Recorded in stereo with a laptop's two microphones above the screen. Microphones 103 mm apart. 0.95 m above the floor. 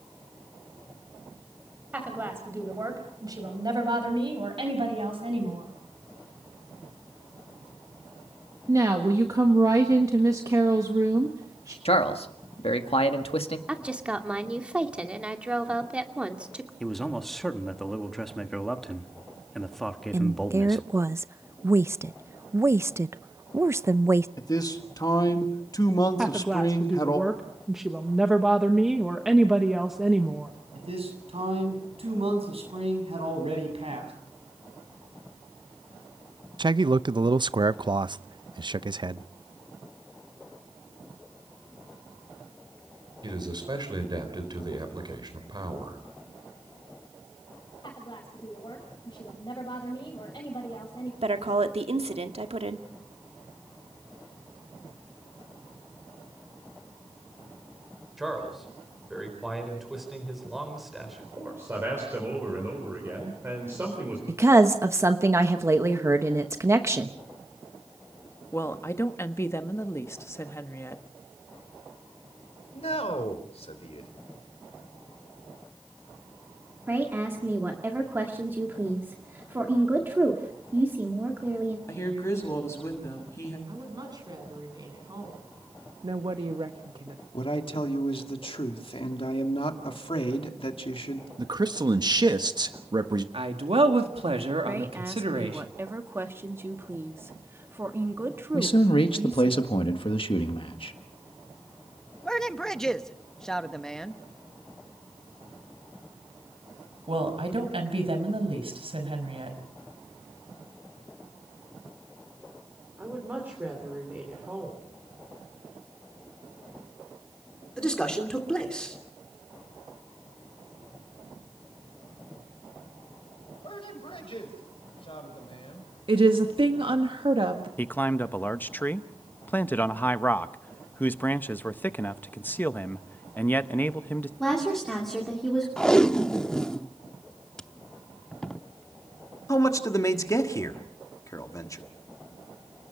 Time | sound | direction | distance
1.9 | a woman speaking | 15° right (ahead or behind) | 4.5 m
8.7 | a woman speaking | 35° right (ahead or behind) | 1.5 m
11.8 | a man speaking | 70° left (ahead or behind) | 1.7 m
13.7 | a woman speaking | 10° right (ahead or behind) | 2.5 m
16.8 | a man speaking | centre (ahead or behind) | 1.3 m
20.1 | a woman speaking | 25° right (ahead or behind) | 0.5 m
24.4 | a man speaking | 35° left (ahead or behind) | 1.7 m
26.2 | a woman speaking | 5° right (ahead or behind) | 1.0 m
30.8 | a man speaking | 70° right (ahead or behind) | 7.5 m
36.6 | a man speaking | 50° right (ahead or behind) | 0.5 m
43.2 | a man speaking | 45° right (ahead or behind) | 4 m
47.8 | a woman speaking | 45° left (ahead or behind) | 6 m
51.2 | a woman speaking | 75° right (ahead or behind) | 1.7 m
58.2 | a man speaking | 5° right (ahead or behind) | 4.5 m
61.3 | a man speaking | 25° right (ahead or behind) | 4 m
64.3 | a woman speaking | 30° right (ahead or behind) | 1.1 m
68.5 | a woman speaking | 25° left (ahead or behind) | 1.5 m
72.7 | a man speaking | 85° left | 3 m
76.9 | a woman speaking | 20° right (ahead or behind) | 1.5 m
81.9 | a woman speaking | 25° left (ahead or behind) | 7 m
83.7 | a woman speaking | 40° right (ahead or behind) | 9.5 m
86.0 | a woman speaking | 50° right (ahead or behind) | 1.1 m
87.3 | a man speaking | 60° left (ahead or behind) | 2 m
91.4 | a man speaking | 45° right (ahead or behind) | 1.5 m
93.3 | a man speaking | 70° right (ahead or behind) | 2.5 m
94.7 | a woman speaking | 25° right (ahead or behind) | 2 m
98.5 | a man speaking | 60° left (ahead or behind) | 1.7 m
102.2 | a man speaking | 5° left (ahead or behind) | 0.8 m
107.1 | a woman speaking | 65° right (ahead or behind) | 5.5 m
113.0 | a woman speaking | 20° right (ahead or behind) | 3 m
117.8 | a man speaking | 5° left (ahead or behind) | 3 m
123.6 | a man speaking | 60° left (ahead or behind) | 6 m
126.1 | a woman speaking | 55° right (ahead or behind) | 1.8 m
127.8 | a man speaking | 15° left (ahead or behind) | 0.7 m
134.4 | a woman speaking | centre (ahead or behind) | 2.5 m
135.8 | tape being pulled | 5° left (ahead or behind) | 0.7 m
139.5 | a man speaking | 30° left (ahead or behind) | 1.5 m